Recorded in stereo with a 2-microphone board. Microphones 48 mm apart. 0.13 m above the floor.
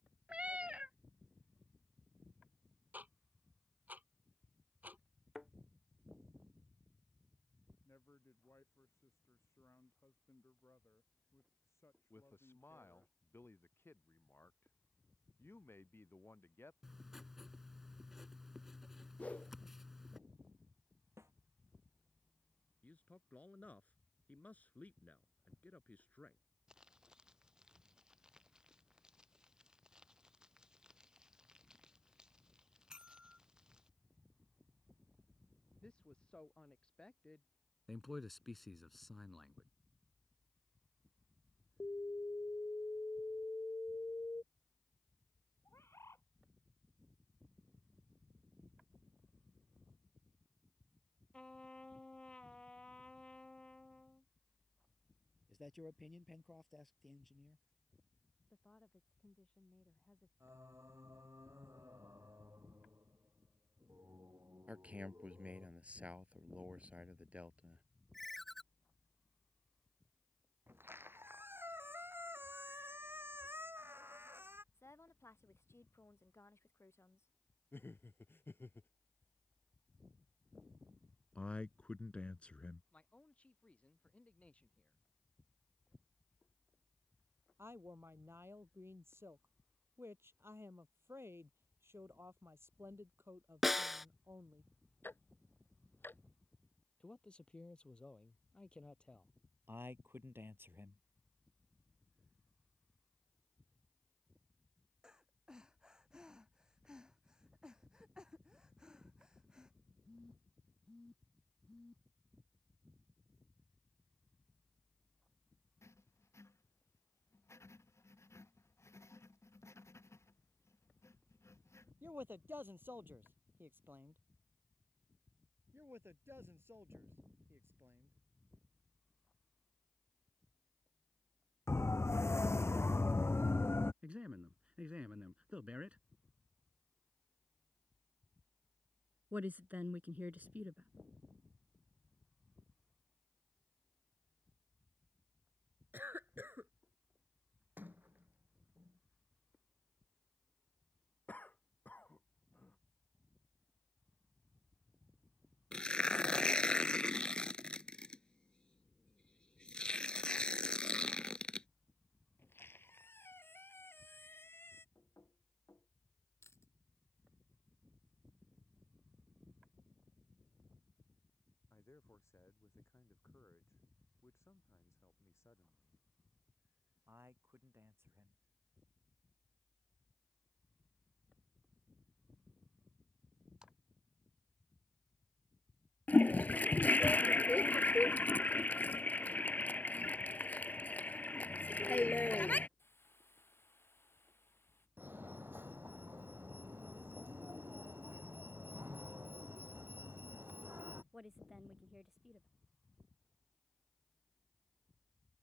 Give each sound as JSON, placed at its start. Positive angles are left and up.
{"t": 0.3, "sound": "a cat meowing", "side_deg": -25}
{"t": 2.9, "sound": "ticking", "side_deg": -35}
{"t": 5.3, "sound": "a thud", "side_deg": 0}
{"t": 7.8, "sound": "a man speaking", "side_deg": 80}
{"t": 12.1, "sound": "a man speaking", "side_deg": 60}
{"t": 16.8, "sound": "writing", "side_deg": -5}
{"t": 19.2, "sound": "a whoosh", "side_deg": 35}
{"t": 21.2, "sound": "a snare drum", "side_deg": -80}
{"t": 22.8, "sound": "a man speaking", "side_deg": 30}
{"t": 26.7, "sound": "crumpling", "side_deg": -15}
{"t": 32.9, "sound": "a bell", "side_deg": -15}
{"t": 35.8, "sound": "a woman speaking", "side_deg": 20}
{"t": 37.9, "sound": "a man speaking", "side_deg": 5}
{"t": 41.8, "sound": "an alarm", "side_deg": 70}
{"t": 45.6, "sound": "a bird", "side_deg": 70}
{"t": 51.3, "sound": "a trumpet", "side_deg": 25}
{"t": 55.5, "sound": "a man speaking", "side_deg": 5}
{"t": 58.5, "sound": "a woman speaking", "side_deg": 25}
{"t": 60.4, "sound": "singing", "side_deg": -80}
{"t": 64.7, "sound": "a man speaking", "side_deg": -30}
{"t": 68.1, "sound": "a ringtone", "side_deg": 5}
{"t": 70.7, "sound": "a squeak", "side_deg": -55}
{"t": 74.7, "sound": "a woman speaking", "side_deg": 75}
{"t": 77.7, "sound": "laughter", "side_deg": 55}
{"t": 81.3, "sound": "a man speaking", "side_deg": 25}
{"t": 82.9, "sound": "a man speaking", "side_deg": 30}
{"t": 87.6, "sound": "a woman speaking", "side_deg": -65}
{"t": 93.6, "sound": "a snare drum", "side_deg": -5}
{"t": 95.0, "sound": "ticking", "side_deg": 50}
{"t": 97.0, "sound": "a man speaking", "side_deg": 25}
{"t": 99.7, "sound": "a man speaking", "side_deg": -50}
{"t": 105.0, "sound": "breathing", "side_deg": -15}
{"t": 110.0, "sound": "a phone buzzing", "side_deg": 20}
{"t": 115.8, "sound": "writing", "side_deg": 80}
{"t": 122.0, "sound": "a man speaking", "side_deg": -50}
{"t": 125.7, "sound": "a man speaking", "side_deg": -60}
{"t": 131.7, "sound": "a siren", "side_deg": 80}
{"t": 134.0, "sound": "a man speaking", "side_deg": -25}
{"t": 139.3, "sound": "a woman speaking", "side_deg": -40}
{"t": 145.9, "sound": "a cough", "side_deg": -50}
{"t": 147.8, "sound": "a sliding door", "side_deg": -45}
{"t": 151.3, "sound": "a cough", "side_deg": 35}
{"t": 155.7, "sound": "tearing paper", "side_deg": 20}
{"t": 162.4, "sound": "a squeak", "side_deg": 55}
{"t": 164.9, "sound": "knocking", "side_deg": 75}
{"t": 166.4, "sound": "chewing", "side_deg": 75}
{"t": 171.7, "sound": "a man speaking", "side_deg": 75}
{"t": 177.1, "sound": "a man speaking", "side_deg": -65}
{"t": 183.6, "sound": "a splash", "side_deg": -15}
{"t": 186.1, "sound": "a toilet flushing", "side_deg": 35}
{"t": 192.8, "sound": "a hiss", "side_deg": 60}
{"t": 195.0, "sound": "a fire alarm", "side_deg": -45}
{"t": 201.1, "sound": "a woman speaking", "side_deg": -5}